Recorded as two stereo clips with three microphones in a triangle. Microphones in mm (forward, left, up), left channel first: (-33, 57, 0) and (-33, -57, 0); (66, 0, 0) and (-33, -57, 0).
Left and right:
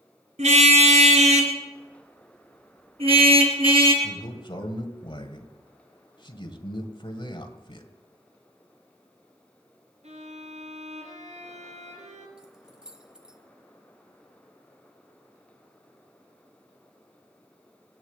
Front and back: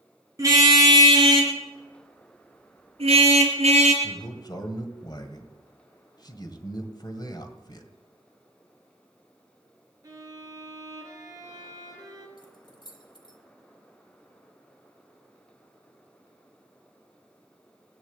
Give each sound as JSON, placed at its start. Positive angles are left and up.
{"t": 0.4, "sound": "a car horn", "azimuth_deg": -90, "distance_m": 3.0}
{"t": 4.0, "sound": "a man speaking", "azimuth_deg": 65, "distance_m": 1.7}
{"t": 10.0, "sound": "a violin", "azimuth_deg": -90, "distance_m": 3.5}
{"t": 12.4, "sound": "keys jangling", "azimuth_deg": -5, "distance_m": 1.6}